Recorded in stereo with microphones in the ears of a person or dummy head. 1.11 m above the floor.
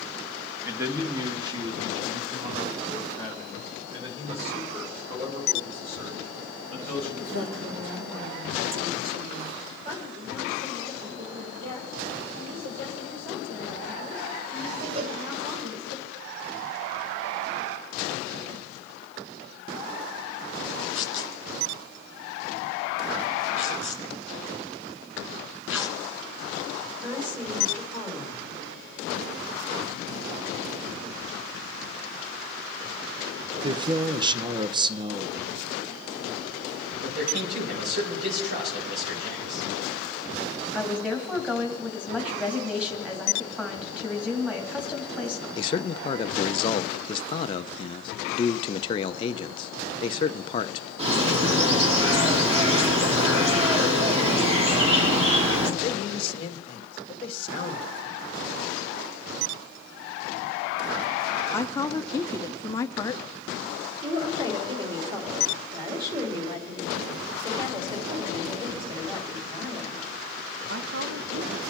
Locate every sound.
0.7 s a man speaking: 15° right (ahead or behind), 1.0 m; by 8.2 s 40° right (ahead or behind), 6.5 m
7.2 s a woman speaking: 75° right (ahead or behind), 2.5 m
9.8 s a woman speaking: 45° right (ahead or behind), 5 m
14.9 s a cowbell: 25° right (ahead or behind), 1.4 m
20.9 s tearing paper: 10° right (ahead or behind), 3 m
26.9 s a woman speaking: 25° right (ahead or behind), 3.5 m
33.6 s a man speaking: 20° right (ahead or behind), 0.6 m
37.0 s a man speaking: 60° right (ahead or behind), 6 m
40.7 s a woman speaking: 10° right (ahead or behind), 2 m
45.6 s a man speaking: 25° left (ahead or behind), 0.5 m
51.0 s a bird: 25° right (ahead or behind), 2.5 m
55.8 s a man speaking: 40° left (ahead or behind), 1.5 m
61.5 s a woman speaking: 15° left (ahead or behind), 0.6 m
64.0 s a woman speaking: 25° right (ahead or behind), 2.5 m
70.7 s a woman speaking: 60° right (ahead or behind), 0.7 m